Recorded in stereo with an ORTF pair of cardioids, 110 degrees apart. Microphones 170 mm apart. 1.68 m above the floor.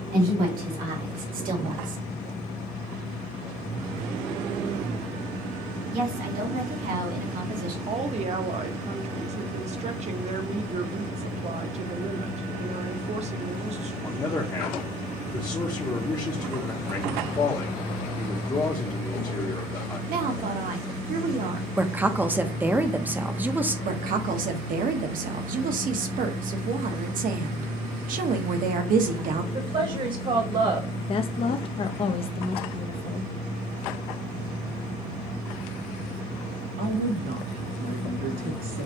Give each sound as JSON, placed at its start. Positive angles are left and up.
{"t": 0.1, "sound": "a woman speaking", "azimuth_deg": -70, "distance_m": 2.5}
{"t": 5.9, "sound": "a woman speaking", "azimuth_deg": -65, "distance_m": 2.5}
{"t": 7.9, "sound": "a woman speaking", "azimuth_deg": -45, "distance_m": 1.0}
{"t": 14.0, "sound": "a man speaking", "azimuth_deg": 25, "distance_m": 1.0}
{"t": 20.1, "sound": "a woman speaking", "azimuth_deg": -65, "distance_m": 1.5}
{"t": 21.8, "sound": "a woman speaking", "azimuth_deg": -10, "distance_m": 0.8}
{"t": 23.9, "sound": "a woman speaking", "azimuth_deg": -60, "distance_m": 1.2}
{"t": 29.5, "sound": "a woman speaking", "azimuth_deg": -40, "distance_m": 1.4}
{"t": 31.0, "sound": "a woman speaking", "azimuth_deg": 35, "distance_m": 0.7}
{"t": 36.8, "sound": "a woman speaking", "azimuth_deg": -70, "distance_m": 3.0}